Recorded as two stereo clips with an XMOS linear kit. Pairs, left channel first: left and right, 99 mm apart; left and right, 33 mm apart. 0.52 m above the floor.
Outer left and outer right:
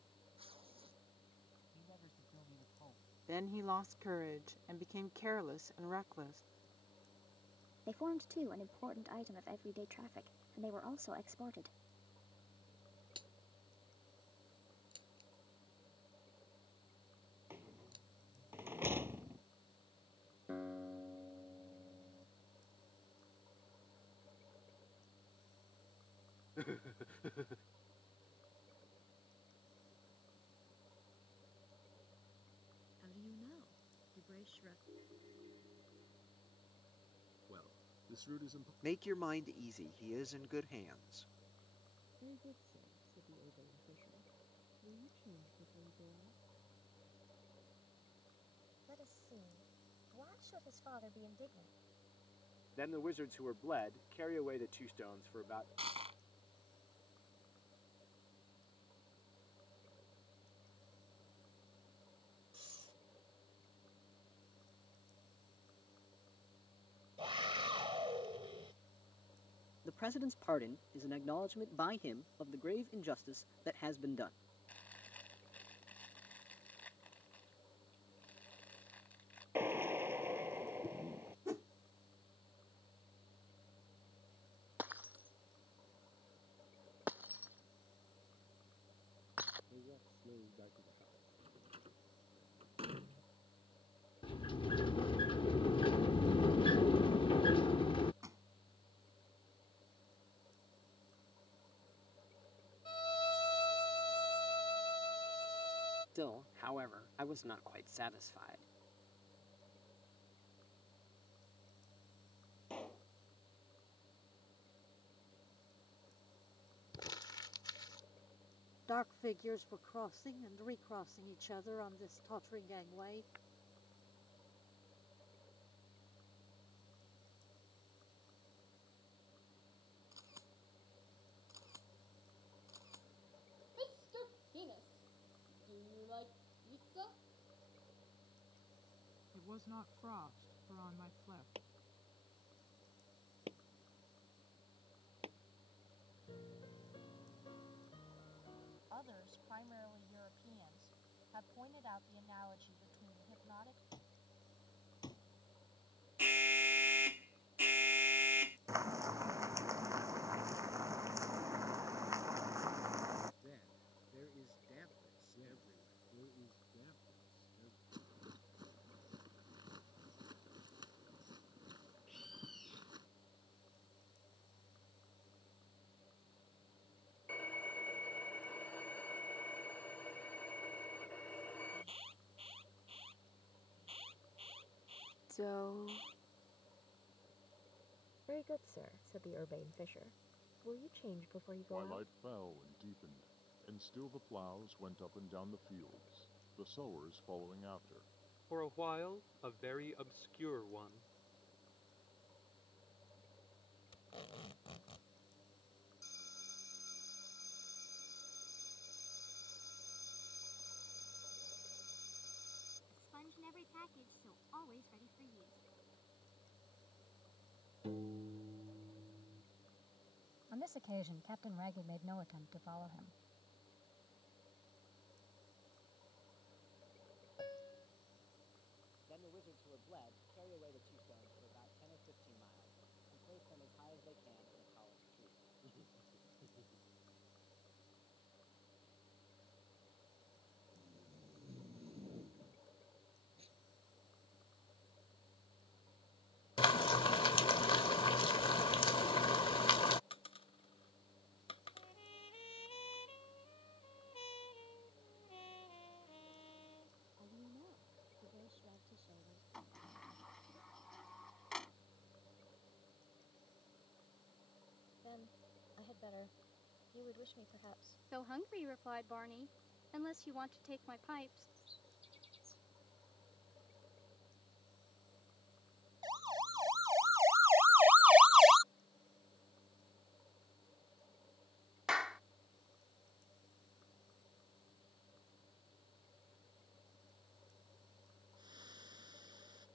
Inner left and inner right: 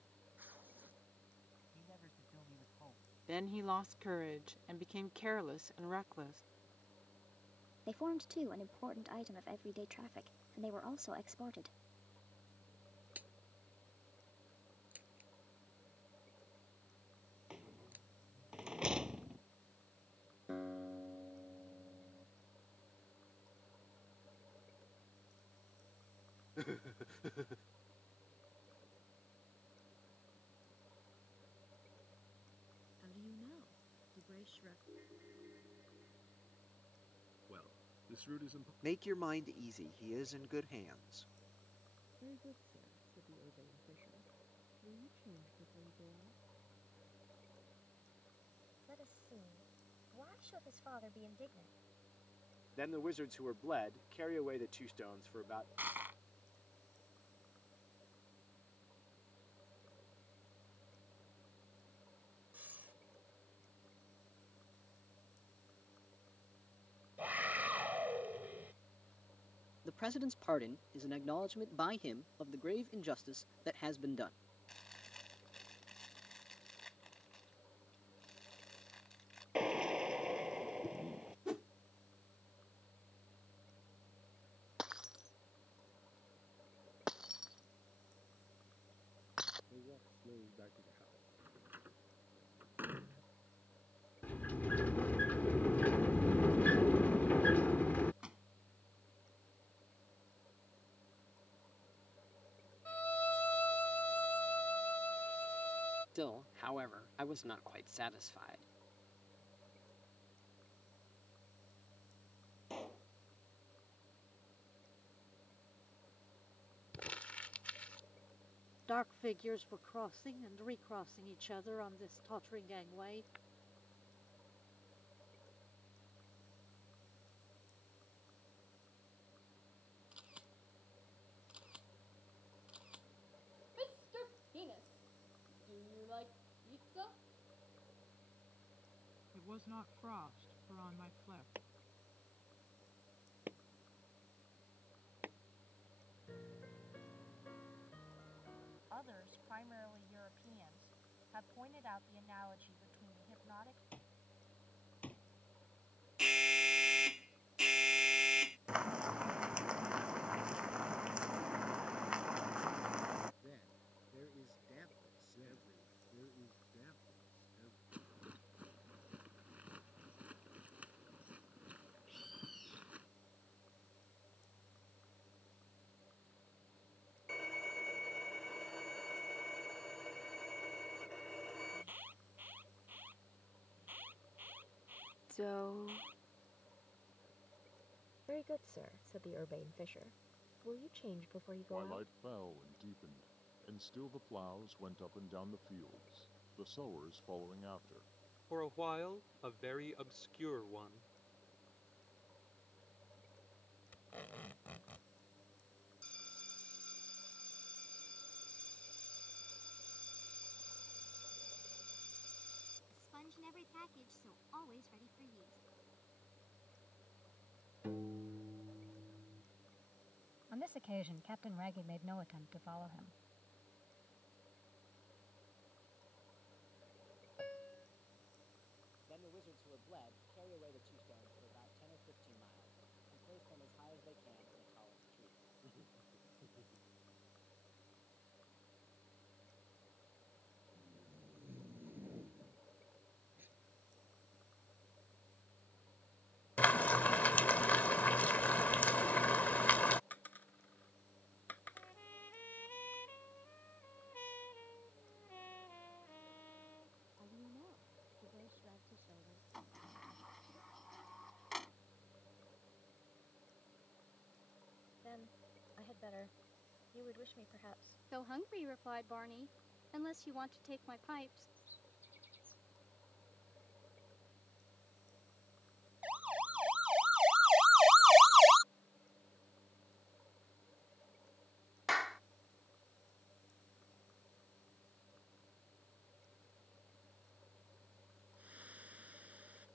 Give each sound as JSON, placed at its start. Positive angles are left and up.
{"t": 0.4, "sound": "tearing paper", "side_deg": -65}
{"t": 1.7, "sound": "a man speaking", "side_deg": 60}
{"t": 3.3, "sound": "a woman speaking", "side_deg": -30}
{"t": 7.9, "sound": "a woman speaking", "side_deg": -25}
{"t": 13.2, "sound": "a crack", "side_deg": -55}
{"t": 17.5, "sound": "a rattle", "side_deg": -25}
{"t": 20.5, "sound": "a guitar", "side_deg": -15}
{"t": 26.6, "sound": "laughter", "side_deg": 15}
{"t": 33.0, "sound": "a woman speaking", "side_deg": 0}
{"t": 34.9, "sound": "a ringtone", "side_deg": -75}
{"t": 37.5, "sound": "a man speaking", "side_deg": -45}
{"t": 38.8, "sound": "a woman speaking", "side_deg": 0}
{"t": 42.2, "sound": "a woman speaking", "side_deg": -85}
{"t": 48.9, "sound": "a woman speaking", "side_deg": -40}
{"t": 52.8, "sound": "a man speaking", "side_deg": 20}
{"t": 55.8, "sound": "crushing", "side_deg": -80}
{"t": 62.5, "sound": "breathing", "side_deg": -65}
{"t": 67.2, "sound": "a scream", "side_deg": -65}
{"t": 69.8, "sound": "a man speaking", "side_deg": 25}
{"t": 74.7, "sound": "chewing", "side_deg": 15}
{"t": 79.5, "sound": "a drill", "side_deg": -25}
{"t": 81.5, "sound": "a whoosh", "side_deg": -30}
{"t": 84.8, "sound": "breaking glass", "side_deg": -20}
{"t": 89.7, "sound": "a man speaking", "side_deg": -85}
{"t": 91.4, "sound": "a door slam", "side_deg": -80}
{"t": 94.2, "sound": "a sliding door", "side_deg": 60}
{"t": 98.2, "sound": "a pop", "side_deg": -35}
{"t": 102.8, "sound": "a violin", "side_deg": 60}
{"t": 106.2, "sound": "a man speaking", "side_deg": -25}
{"t": 112.7, "sound": "a pop", "side_deg": 10}
{"t": 116.9, "sound": "crumpling", "side_deg": 45}
{"t": 118.9, "sound": "a man speaking", "side_deg": 35}
{"t": 123.3, "sound": "tapping", "side_deg": -20}
{"t": 130.1, "sound": "a camera shutter", "side_deg": -30}
{"t": 133.8, "sound": "a shout", "side_deg": -50}
{"t": 139.3, "sound": "a woman speaking", "side_deg": -40}
{"t": 141.6, "sound": "a clap", "side_deg": -80}
{"t": 146.3, "sound": "a piano", "side_deg": 60}
{"t": 148.9, "sound": "a woman speaking", "side_deg": -55}
{"t": 153.9, "sound": "an alarm clock", "side_deg": 45}
{"t": 156.2, "sound": "an alarm", "side_deg": -20}
{"t": 158.7, "sound": "frying", "side_deg": -30}
{"t": 163.4, "sound": "a man speaking", "side_deg": -5}
{"t": 165.3, "sound": "a man speaking", "side_deg": 65}
{"t": 167.9, "sound": "a rattle", "side_deg": -45}
{"t": 172.1, "sound": "a bird", "side_deg": 0}
{"t": 177.3, "sound": "a violin", "side_deg": 15}
{"t": 181.7, "sound": "an alarm", "side_deg": -80}
{"t": 185.3, "sound": "a woman speaking", "side_deg": 35}
{"t": 188.3, "sound": "a woman speaking", "side_deg": 25}
{"t": 191.7, "sound": "a man speaking", "side_deg": -10}
{"t": 198.5, "sound": "a man speaking", "side_deg": 20}
{"t": 203.9, "sound": "tape being pulled", "side_deg": 65}
{"t": 206.0, "sound": "a bell", "side_deg": 35}
{"t": 212.9, "sound": "a woman speaking", "side_deg": 15}
{"t": 217.8, "sound": "a piano", "side_deg": -75}
{"t": 220.5, "sound": "a woman speaking", "side_deg": -40}
{"t": 227.4, "sound": "a piano", "side_deg": 45}
{"t": 229.1, "sound": "a man speaking", "side_deg": 15}
{"t": 235.6, "sound": "laughter", "side_deg": -65}
{"t": 240.8, "sound": "tape being pulled", "side_deg": -85}
{"t": 246.6, "sound": "frying", "side_deg": 60}
{"t": 250.1, "sound": "a dropped coin", "side_deg": 70}
{"t": 251.8, "sound": "a trumpet", "side_deg": 85}
{"t": 257.2, "sound": "a woman speaking", "side_deg": -85}
{"t": 259.5, "sound": "a sliding door", "side_deg": 5}
{"t": 265.0, "sound": "a woman speaking", "side_deg": 55}
{"t": 268.1, "sound": "a woman speaking", "side_deg": -5}
{"t": 271.6, "sound": "a bird", "side_deg": -85}
{"t": 276.0, "sound": "a siren", "side_deg": -45}
{"t": 281.9, "sound": "a clap", "side_deg": -5}
{"t": 288.4, "sound": "frying", "side_deg": -50}